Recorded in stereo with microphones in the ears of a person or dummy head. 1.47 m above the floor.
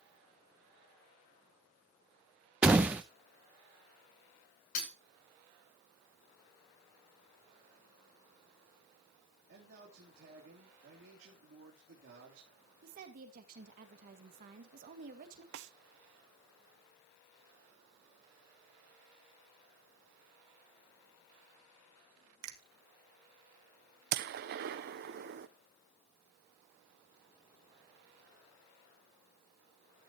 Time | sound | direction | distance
2.6 | a door slam | 10° right (ahead or behind) | 0.7 m
4.8 | breaking glass | 50° left (ahead or behind) | 8.5 m
9.5 | a man speaking | 60° right (ahead or behind) | 3 m
12.8 | a woman speaking | 50° right (ahead or behind) | 2.0 m
15.5 | a snare drum | 60° right (ahead or behind) | 0.6 m
22.4 | a finger snap | 80° right | 2.0 m
24.1 | a gunshot | 55° right (ahead or behind) | 0.8 m